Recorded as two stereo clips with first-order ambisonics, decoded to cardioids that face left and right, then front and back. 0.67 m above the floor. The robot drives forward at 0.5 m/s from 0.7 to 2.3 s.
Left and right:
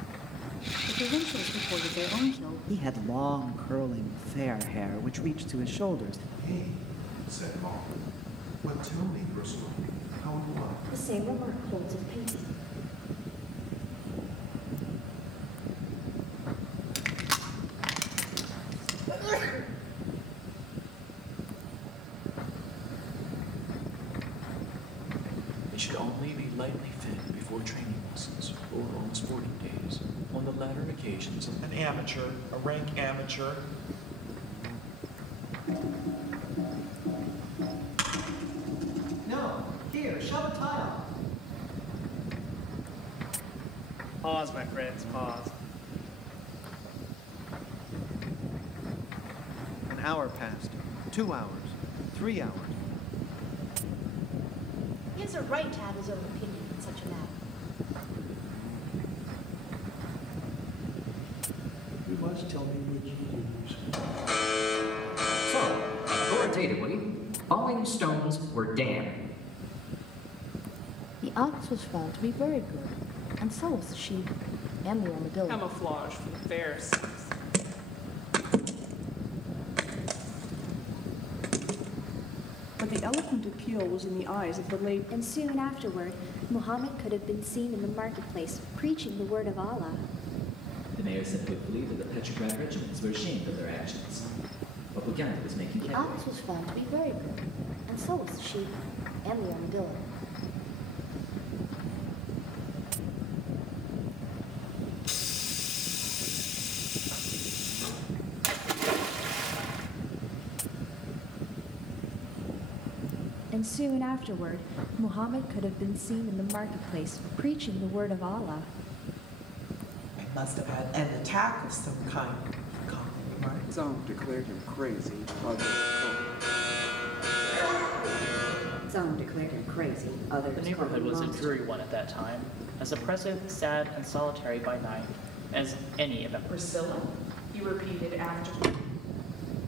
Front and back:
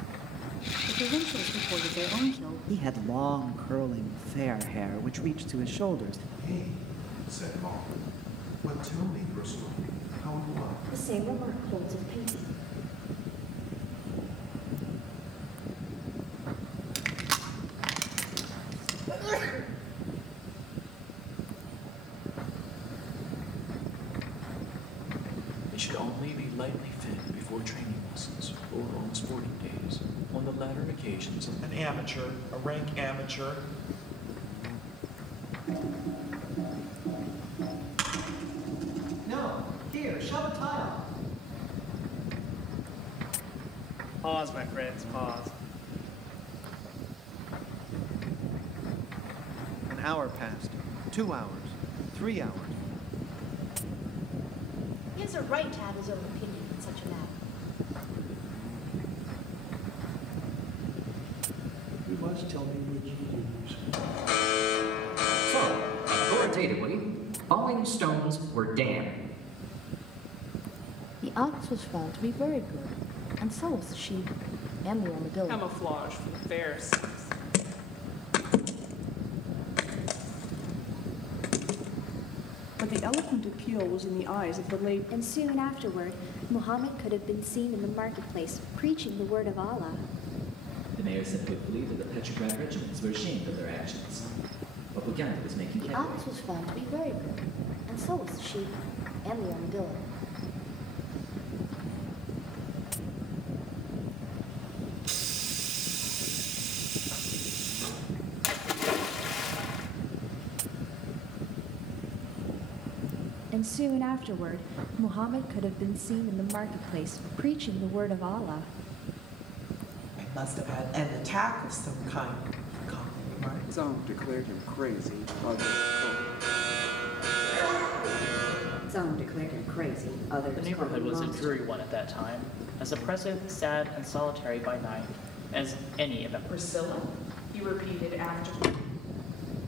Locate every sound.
0.9 s a woman speaking: 40° left, 1.0 m; by 2.6 s 120° left, 0.9 m
2.7 s a man speaking: 165° right, 0.5 m
6.3 s a man speaking: 80° right, 6.5 m
10.9 s a woman speaking: 150° right, 2 m
16.9 s crushing: 160° right, 1.1 m
19.1 s a sneeze: 120° right, 2.5 m
25.7 s a man speaking: 50° right, 2 m
31.6 s a man speaking: 100° right, 2.5 m
35.7 s typing on a keyboard: 130° right, 6.5 m
39.3 s a man speaking: 135° right, 5 m
44.2 s a man speaking: 25° left, 0.8 m
49.9 s a man speaking: 130° left, 0.6 m
55.2 s a woman speaking: 35° right, 2.5 m
62.0 s a man speaking: 160° right, 5.5 m
63.9 s an alarm: straight ahead, 1.6 m
65.5 s a man speaking: straight behind, 5 m
71.2 s a woman speaking: 65° left, 0.6 m
75.5 s a woman speaking: 30° left, 1.1 m
76.9 s a thud: 30° right, 0.9 m
82.8 s a woman speaking: 10° left, 0.9 m
85.1 s a woman speaking: 15° left, 1.0 m
91.0 s a man speaking: 130° right, 7.5 m
95.8 s a woman speaking: 90° right, 1.9 m
105.0 s a hiss: 140° left, 2 m
108.4 s a splash: 50° right, 1.3 m
113.5 s a woman speaking: 170° right, 0.7 m
120.2 s a woman speaking: 110° right, 3.5 m
123.7 s a woman speaking: 10° right, 1.2 m
125.3 s an alarm: 150° right, 3 m
128.9 s a woman speaking: 80° right, 1.6 m
130.6 s a man speaking: 60° right, 1.6 m
136.5 s a woman speaking: 45° right, 4 m
138.6 s a door slam: 35° right, 1.2 m